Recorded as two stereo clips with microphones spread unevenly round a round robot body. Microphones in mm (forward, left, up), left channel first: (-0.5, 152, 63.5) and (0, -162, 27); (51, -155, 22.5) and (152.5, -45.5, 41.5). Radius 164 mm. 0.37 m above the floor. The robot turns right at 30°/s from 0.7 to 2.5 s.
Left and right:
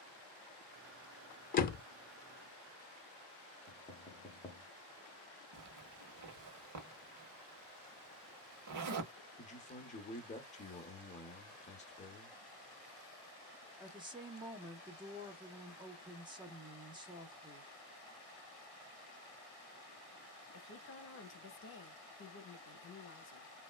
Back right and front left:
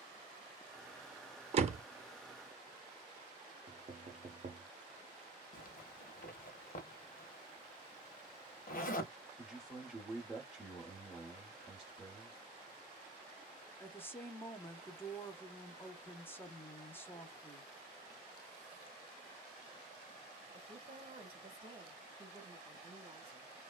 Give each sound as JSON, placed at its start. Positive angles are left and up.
{"t": 1.5, "sound": "a door slam", "azimuth_deg": 35, "distance_m": 0.5}
{"t": 3.7, "sound": "knocking", "azimuth_deg": 10, "distance_m": 0.7}
{"t": 5.5, "sound": "a zipper", "azimuth_deg": -115, "distance_m": 0.9}
{"t": 9.4, "sound": "a man speaking", "azimuth_deg": 150, "distance_m": 0.9}
{"t": 13.8, "sound": "a woman speaking", "azimuth_deg": -115, "distance_m": 0.8}
{"t": 20.5, "sound": "a woman speaking", "azimuth_deg": 80, "distance_m": 0.9}